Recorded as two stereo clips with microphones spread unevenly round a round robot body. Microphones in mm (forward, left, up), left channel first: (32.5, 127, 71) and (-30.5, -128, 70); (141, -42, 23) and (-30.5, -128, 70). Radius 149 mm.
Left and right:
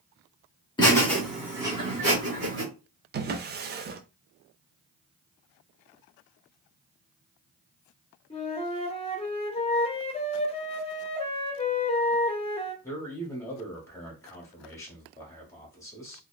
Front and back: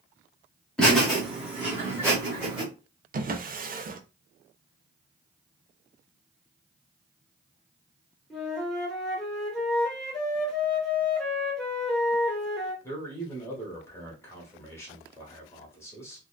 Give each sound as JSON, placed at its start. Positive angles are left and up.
{"t": 0.8, "sound": "laughter", "azimuth_deg": 45, "distance_m": 1.5}
{"t": 3.1, "sound": "a drawer", "azimuth_deg": -115, "distance_m": 0.5}
{"t": 8.3, "sound": "a flute", "azimuth_deg": 70, "distance_m": 0.8}
{"t": 12.8, "sound": "a man speaking", "azimuth_deg": 5, "distance_m": 1.2}